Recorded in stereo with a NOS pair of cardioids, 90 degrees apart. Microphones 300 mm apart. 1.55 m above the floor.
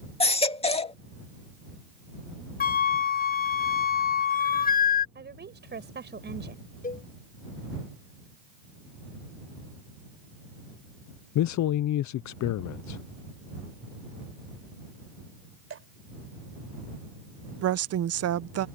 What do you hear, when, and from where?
0.2 s a baby crying: 20° left
2.6 s a flute: 30° left
5.2 s a woman speaking: 35° right
6.8 s a cowbell: 30° left
11.3 s a man speaking: 70° left
15.7 s dripping: 45° right
17.6 s a woman speaking: 55° right